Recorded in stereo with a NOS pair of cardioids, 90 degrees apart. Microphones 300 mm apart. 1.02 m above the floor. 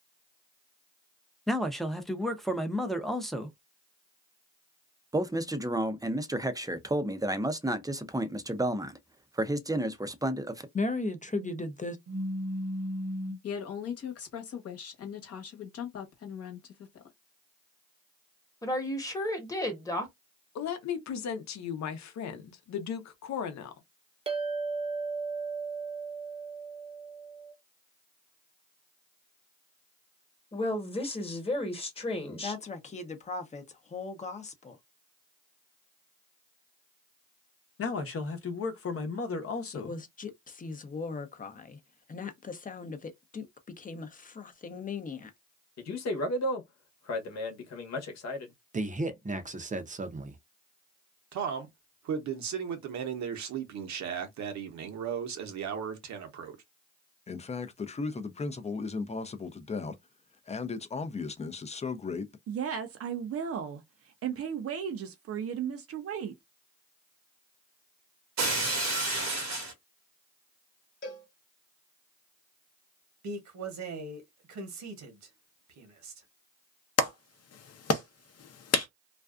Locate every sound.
1.5 s a man speaking: straight ahead, 0.6 m
5.1 s a man speaking: 10° right, 0.5 m
10.8 s a woman speaking: 25° left, 0.5 m
12.1 s a pop: 60° right, 1.0 m
13.4 s a woman speaking: 50° left, 1.1 m
18.6 s a woman speaking: 10° left, 1.1 m
20.6 s a woman speaking: 65° left, 0.8 m
24.3 s a clink: 20° right, 0.8 m
30.5 s a woman speaking: 20° left, 1.2 m
32.4 s a woman speaking: 25° left, 0.7 m
37.8 s a man speaking: 50° left, 0.9 m
39.7 s a woman speaking: 30° left, 0.7 m
45.8 s a man speaking: 65° left, 1.0 m
48.7 s a man speaking: 25° right, 0.6 m
51.3 s a man speaking: 70° right, 0.8 m
57.3 s a man speaking: 20° left, 0.5 m
62.5 s a woman speaking: 55° right, 0.5 m
68.4 s breaking glass: 65° right, 0.9 m
71.0 s a cowbell: 30° left, 1.2 m
73.2 s a man speaking: 65° right, 1.0 m
77.0 s a clap: 55° left, 0.7 m